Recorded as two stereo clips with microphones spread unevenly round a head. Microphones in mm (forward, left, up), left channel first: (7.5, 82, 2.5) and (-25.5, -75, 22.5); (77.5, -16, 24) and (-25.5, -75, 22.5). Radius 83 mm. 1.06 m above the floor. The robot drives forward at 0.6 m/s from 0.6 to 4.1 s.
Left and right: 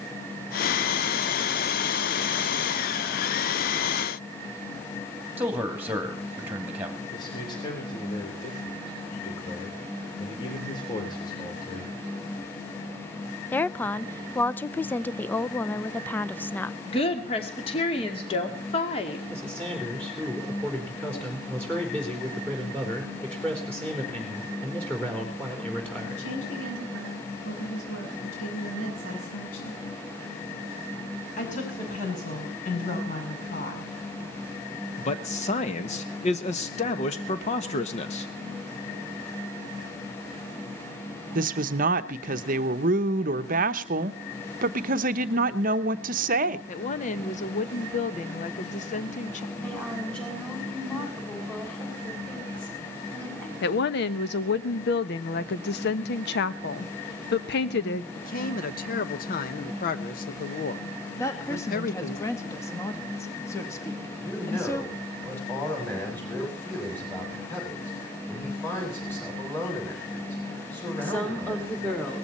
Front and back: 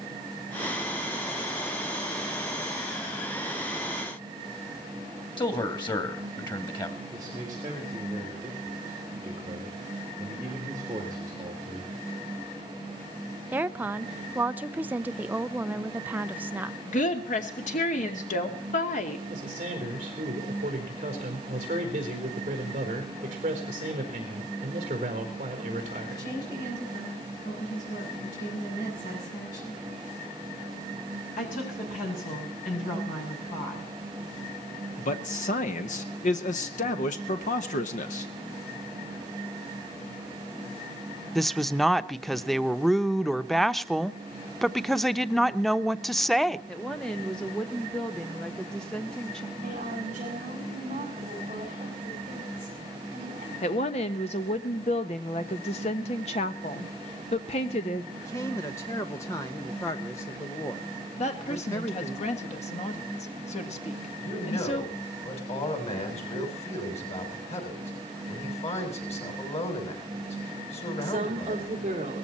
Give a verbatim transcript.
Silver, sir, returned the captain. This makes everything very different, he declared, and even his voice was altered. Thereupon, Walter presented the old woman with a pound of snuff. Good Presbyterians don't fight. Missus Sanders, who, according to custom, was very busy with the bread and butter, expressed the same opinion, and Mister Rowell quietly retired. The change began to work, and his work obtained immense satisfaction. I took the pencil and wrote my reply. But science is established preposterousness. This was not because they were rude or bashful, but because I did not know what to say. At one end was a wooden building like a dissenting church. They are in general remarkable for a hundred things. At one end was a wooden building like a dissenting chapel, but painted it came at a terrible time in the progress of the war. That person has granted us an audience, so to speak. You and know so, what are a man's real feelings about the heavens when he finds himself alone in it. Some of the girls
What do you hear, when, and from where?
5.4 s a man speaking: 20° right, 3 m
7.1 s a man speaking: 145° left, 4 m
13.5 s a woman speaking: 140° left, 0.6 m
16.9 s a woman speaking: 20° left, 2.5 m
19.3 s a man speaking: 160° left, 4.5 m
26.1 s a woman speaking: 65° left, 9.5 m
31.4 s a woman speaking: 35° left, 7 m
35.0 s a man speaking: 30° left, 1.1 m
41.4 s a woman speaking: 60° right, 0.8 m
46.7 s a woman speaking: 115° left, 1.2 m
49.6 s a woman speaking: 160° left, 7 m
53.6 s a woman speaking: 75° left, 1.1 m
58.2 s a man speaking: 100° left, 1.1 m
61.2 s a woman speaking: 10° left, 1.8 m
64.2 s a man speaking: straight ahead, 7.5 m
71.0 s a woman speaking: 160° left, 3 m